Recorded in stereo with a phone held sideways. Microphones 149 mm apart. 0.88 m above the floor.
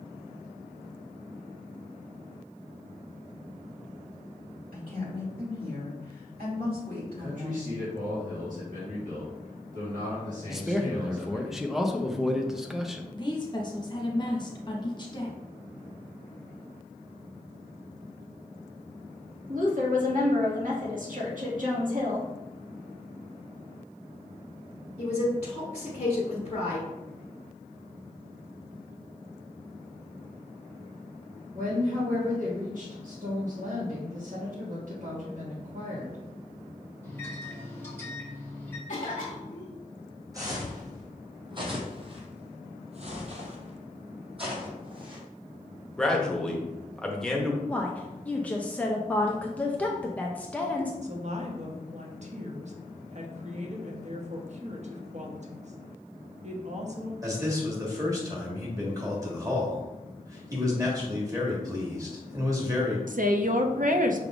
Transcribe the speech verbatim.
I can't make them hear, and most wait time. Country seat at Ball Hills had been rebuilt, though not on the same scale. Spare him, therefore, she also avoided discussion. These vessels had a mast on each deck. Luther was a member of the Methodist Church at Jones Hill. He was intoxicated with pride. When, however, they reached Stone's Landing, the senator looked about him and inquired, Gradually, I began to... Why, you just said a body could lift up the bedstead and... The live of the black tears had creative and therefore curative qualities. It also... As this was the first time he'd been called to the hall, he was naturally very pleased and was very... Say your prayers,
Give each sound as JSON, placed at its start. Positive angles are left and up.
{"t": 4.7, "sound": "a woman speaking", "side_deg": -80, "distance_m": 2.5}
{"t": 7.1, "sound": "a man speaking", "side_deg": -60, "distance_m": 1.5}
{"t": 10.5, "sound": "a man speaking", "side_deg": 0, "distance_m": 0.6}
{"t": 13.1, "sound": "a woman speaking", "side_deg": 30, "distance_m": 1.0}
{"t": 19.5, "sound": "a woman speaking", "side_deg": -60, "distance_m": 1.6}
{"t": 25.0, "sound": "a woman speaking", "side_deg": 50, "distance_m": 1.3}
{"t": 31.6, "sound": "a woman speaking", "side_deg": -60, "distance_m": 1.2}
{"t": 37.0, "sound": "a microwave", "side_deg": 15, "distance_m": 1.5}
{"t": 38.9, "sound": "a cough", "side_deg": 60, "distance_m": 1.2}
{"t": 40.3, "sound": "footsteps", "side_deg": -25, "distance_m": 1.8}
{"t": 46.0, "sound": "a man speaking", "side_deg": 5, "distance_m": 0.8}
{"t": 47.7, "sound": "a woman speaking", "side_deg": 10, "distance_m": 0.5}
{"t": 51.0, "sound": "a woman speaking", "side_deg": -50, "distance_m": 0.8}
{"t": 57.2, "sound": "a man speaking", "side_deg": -25, "distance_m": 1.4}
{"t": 63.1, "sound": "a woman speaking", "side_deg": -60, "distance_m": 0.5}